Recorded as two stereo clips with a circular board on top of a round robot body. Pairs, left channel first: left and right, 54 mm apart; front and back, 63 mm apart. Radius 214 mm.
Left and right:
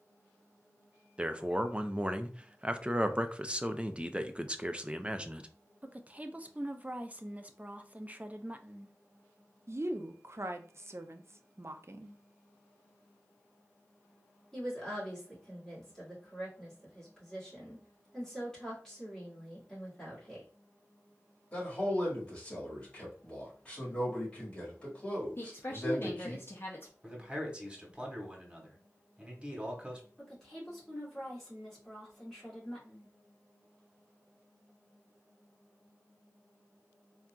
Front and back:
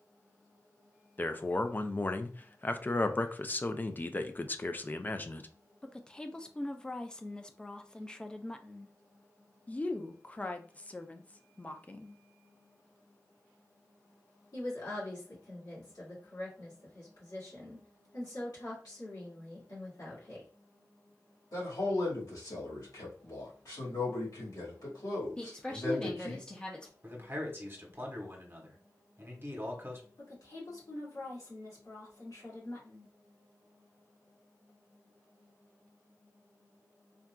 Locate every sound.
1.2 s a man speaking: 35° right, 0.6 m
5.8 s a woman speaking: 65° right, 0.6 m
9.7 s a woman speaking: 65° right, 0.5 m
14.5 s a woman speaking: 10° left, 2 m
21.5 s a man speaking: 20° left, 1.9 m
25.4 s a woman speaking: 70° left, 0.9 m
27.0 s a man speaking: 150° right, 1.3 m
30.2 s a woman speaking: 5° left, 2 m